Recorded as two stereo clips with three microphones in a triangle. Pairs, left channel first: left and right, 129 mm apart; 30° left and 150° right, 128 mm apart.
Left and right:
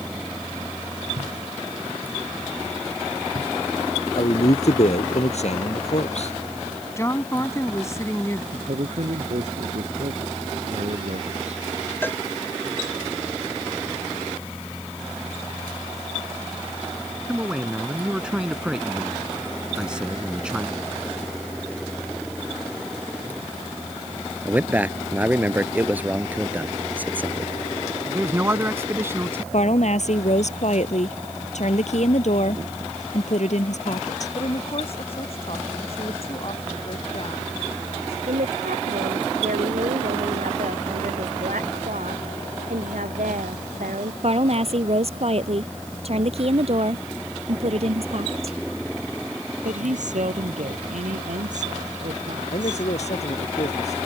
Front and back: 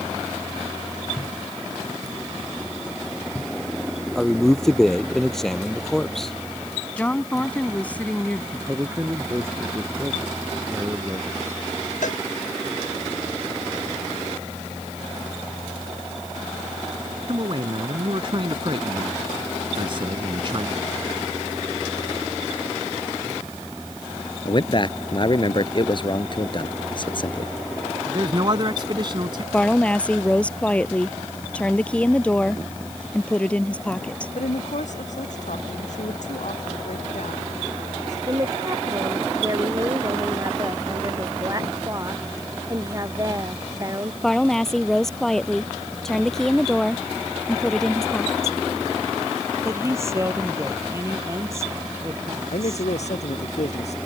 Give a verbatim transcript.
I removed the bed and examined the corpse. John Thornton was sitting near everything in this was perfect. Come away, madam. You were trying to frighten me, I said in a child. I went back, and I remembered it was wrong to have done, I said simply. There's no other expedition will take. Bartle Massey rose quietly, turned the key in the door, and put it in his pocket. But in the course of such talking, she would too often break down. In the top room, where we knew when we had that under his black cloth, and Javert found... Bartle Massey rose quietly, turned the key in the door, and put it in his pocket. But he seldom did any answer. And there's a little something with the business.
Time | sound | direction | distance
1.2 | a thud | 60° right | ?
4.2 | a man speaking | 115° left | ?
7.0 | a woman speaking | 90° left | ?
8.5 | a man speaking | 80° right | ?
12.0 | a cowbell | 15° left | ?
17.3 | a man speaking | 170° right | ?
24.4 | a man speaking | 15° right | ?
28.1 | a man speaking | 150° right | ?
29.5 | a woman speaking | 110° left | ?
34.4 | a woman speaking | 50° left | ?
38.3 | a woman speaking | 90° right | ?
44.2 | a woman speaking | 55° right | ?
49.6 | a woman speaking | 80° right | ?
52.5 | a man speaking | 60° left | ?